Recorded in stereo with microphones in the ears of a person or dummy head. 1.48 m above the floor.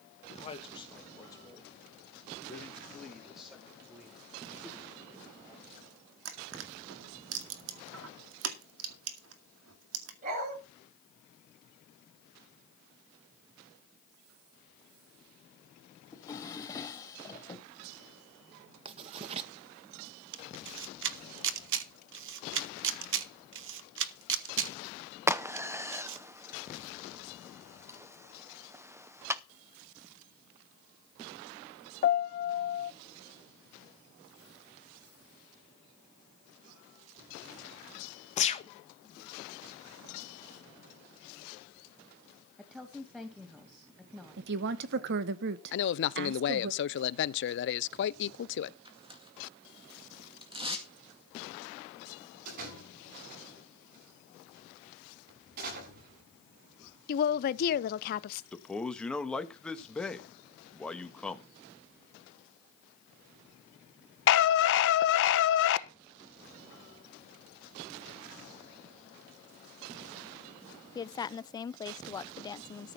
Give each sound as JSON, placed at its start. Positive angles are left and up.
{"t": 0.3, "sound": "a man speaking", "side_deg": 25, "distance_m": 2.0}
{"t": 6.2, "sound": "crushing", "side_deg": -75, "distance_m": 2.0}
{"t": 10.2, "sound": "a dog barking", "side_deg": -40, "distance_m": 9.0}
{"t": 16.1, "sound": "a drawer", "side_deg": 20, "distance_m": 1.5}
{"t": 18.9, "sound": "writing", "side_deg": -30, "distance_m": 1.0}
{"t": 20.3, "sound": "a camera shutter", "side_deg": -75, "distance_m": 0.9}
{"t": 25.3, "sound": "a crack", "side_deg": -25, "distance_m": 0.7}
{"t": 32.0, "sound": "a piano", "side_deg": 40, "distance_m": 0.8}
{"t": 38.4, "sound": "a gunshot", "side_deg": 30, "distance_m": 1.0}
{"t": 42.6, "sound": "a woman speaking", "side_deg": 0, "distance_m": 2.0}
{"t": 44.4, "sound": "a woman speaking", "side_deg": -65, "distance_m": 1.0}
{"t": 45.7, "sound": "a man speaking", "side_deg": 55, "distance_m": 0.6}
{"t": 48.9, "sound": "tearing paper", "side_deg": -30, "distance_m": 2.0}
{"t": 52.5, "sound": "a door slam", "side_deg": -40, "distance_m": 9.0}
{"t": 57.1, "sound": "a woman speaking", "side_deg": 55, "distance_m": 0.7}
{"t": 58.5, "sound": "a man speaking", "side_deg": 0, "distance_m": 1.4}
{"t": 64.3, "sound": "a scream", "side_deg": 60, "distance_m": 1.2}
{"t": 71.0, "sound": "a woman speaking", "side_deg": 15, "distance_m": 0.6}